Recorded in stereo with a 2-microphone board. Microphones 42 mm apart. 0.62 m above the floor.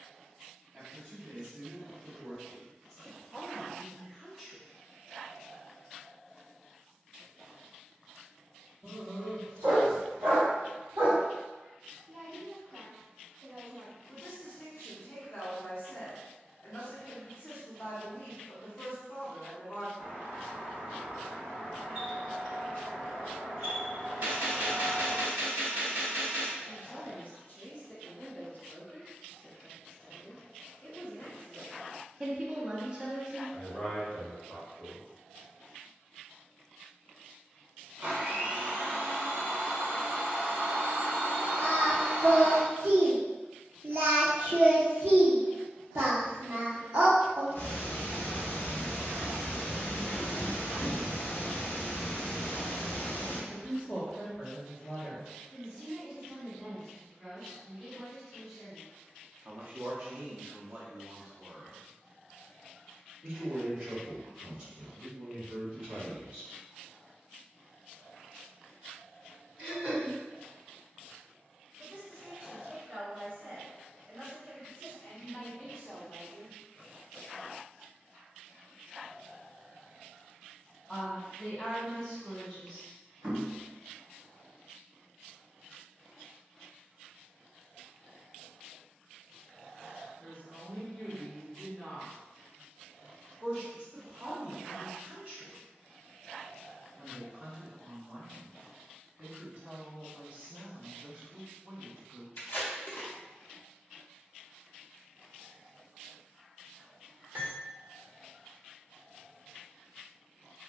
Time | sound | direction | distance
0.7 | a man speaking | 15° right (ahead or behind) | 1.6 m
2.9 | a woman speaking | 5° left (ahead or behind) | 0.7 m
8.8 | a dog barking | 75° right (ahead or behind) | 1.1 m
12.1 | a woman speaking | 40° right (ahead or behind) | 1.1 m
14.1 | a woman speaking | 50° left (ahead or behind) | 0.8 m
20.0 | a doorbell | 20° right (ahead or behind) | 1.4 m
24.2 | a gunshot | 60° right (ahead or behind) | 1.0 m
26.7 | a woman speaking | 40° left (ahead or behind) | 0.8 m
32.2 | a woman speaking | 25° right (ahead or behind) | 0.6 m
33.5 | a man speaking | 35° left (ahead or behind) | 0.8 m
38.0 | a blender | 60° right (ahead or behind) | 0.9 m
41.6 | singing | 60° right (ahead or behind) | 0.7 m
47.5 | ticking | 60° left (ahead or behind) | 0.6 m
53.5 | a woman speaking | 20° left (ahead or behind) | 0.9 m
55.5 | a woman speaking | 15° right (ahead or behind) | 1.7 m
59.5 | a man speaking | 35° right (ahead or behind) | 0.7 m
63.2 | a man speaking | 20° right (ahead or behind) | 1.7 m
69.6 | throat clearing | 45° right (ahead or behind) | 1.7 m
71.8 | a woman speaking | 40° right (ahead or behind) | 1.4 m
75.0 | a woman speaking | 10° left (ahead or behind) | 1.0 m
80.9 | a woman speaking | 5° left (ahead or behind) | 1.3 m
83.2 | knocking | 60° right (ahead or behind) | 1.6 m
90.2 | a woman speaking | 30° left (ahead or behind) | 0.9 m
93.7 | a woman speaking | 40° right (ahead or behind) | 0.7 m
97.0 | a woman speaking | 35° right (ahead or behind) | 1.4 m
102.4 | tape being pulled | 45° left (ahead or behind) | 0.6 m
107.3 | cutlery clinking | 75° right (ahead or behind) | 1.1 m